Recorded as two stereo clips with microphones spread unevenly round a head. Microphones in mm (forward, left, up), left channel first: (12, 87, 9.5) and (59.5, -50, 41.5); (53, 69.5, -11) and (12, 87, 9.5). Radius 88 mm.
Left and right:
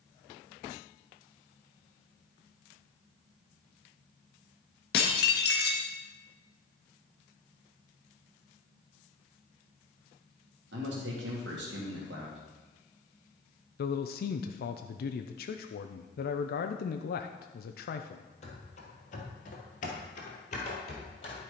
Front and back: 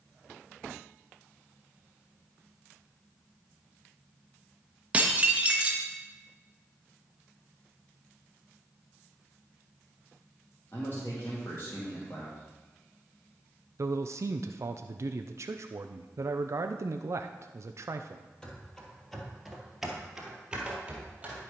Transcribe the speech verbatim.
The little seemed to fall to the duty of the churchwarden that I regarded the neglect as a trifle.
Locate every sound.
4.9 s dishes clattering: 135° left, 1.1 m
10.7 s a man speaking: 90° right, 2 m
13.8 s a man speaking: 125° left, 0.5 m
18.4 s running footsteps: 70° left, 2 m; by 21.4 s 175° left, 2.5 m